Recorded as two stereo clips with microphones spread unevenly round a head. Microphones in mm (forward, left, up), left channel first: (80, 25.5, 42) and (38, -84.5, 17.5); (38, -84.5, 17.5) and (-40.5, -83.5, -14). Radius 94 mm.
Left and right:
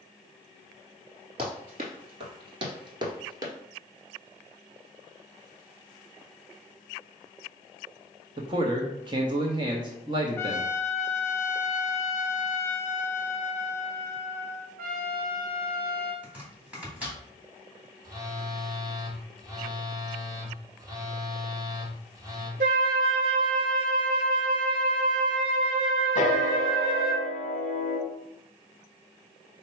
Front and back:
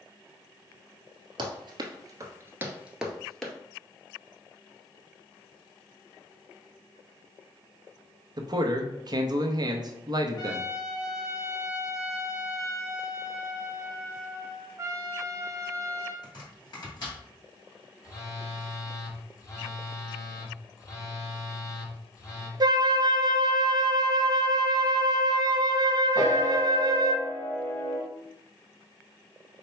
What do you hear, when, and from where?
1.4 s running footsteps: 170° right, 1.5 m; by 3.5 s 50° right, 1.4 m
8.4 s a man speaking: 165° right, 0.8 m
10.4 s a trumpet: 10° left, 0.7 m
14.8 s a trumpet: 125° right, 0.9 m
16.2 s chopping: 30° right, 2 m
18.0 s a phone buzzing: 55° right, 1.5 m
22.6 s a flute: 140° right, 0.7 m
26.1 s a piano: 80° left, 0.7 m